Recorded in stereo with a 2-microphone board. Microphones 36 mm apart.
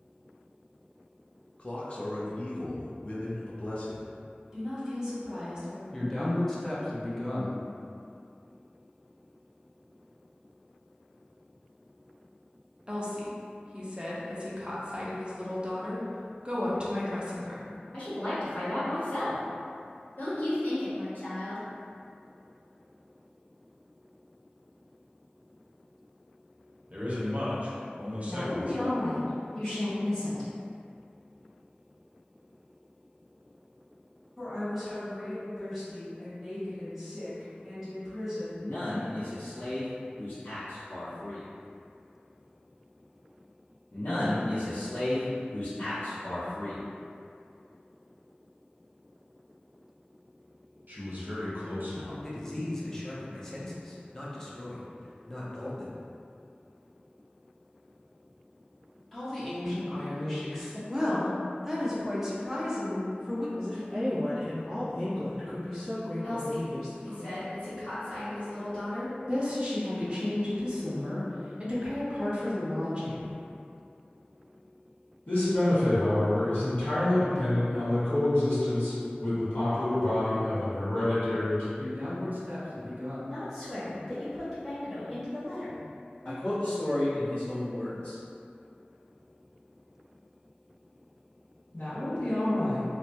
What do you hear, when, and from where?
1.6 s a man speaking: 35° left (ahead or behind), 0.6 m
4.5 s a woman speaking: 15° right (ahead or behind), 1.1 m
5.9 s a man speaking: 10° left (ahead or behind), 0.6 m
12.9 s a woman speaking: 25° right (ahead or behind), 0.5 m
17.9 s a woman speaking: 35° left (ahead or behind), 1.4 m
20.2 s a woman speaking: 65° left (ahead or behind), 1.0 m
26.9 s a man speaking: 40° right (ahead or behind), 0.8 m
28.3 s a woman speaking: 25° left (ahead or behind), 1.2 m
34.4 s a woman speaking: centre (ahead or behind), 2.0 m
38.6 s a man speaking: 60° left (ahead or behind), 1.6 m
43.9 s a man speaking: 55° left (ahead or behind), 0.8 m
50.9 s a man speaking: 60° right (ahead or behind), 0.9 m
52.2 s a man speaking: 15° left (ahead or behind), 0.6 m
59.1 s a woman speaking: 10° left (ahead or behind), 0.8 m
60.9 s a woman speaking: 10° right (ahead or behind), 0.5 m
63.6 s a woman speaking: 5° right (ahead or behind), 1.4 m
66.2 s a woman speaking: 40° left (ahead or behind), 1.6 m
69.3 s a woman speaking: 30° right (ahead or behind), 0.5 m
75.3 s a man speaking: 55° left (ahead or behind), 1.9 m
81.8 s a man speaking: 60° right (ahead or behind), 0.8 m
83.3 s a woman speaking: 15° left (ahead or behind), 1.9 m
86.2 s a man speaking: 35° left (ahead or behind), 1.0 m
91.7 s a woman speaking: 60° left (ahead or behind), 0.7 m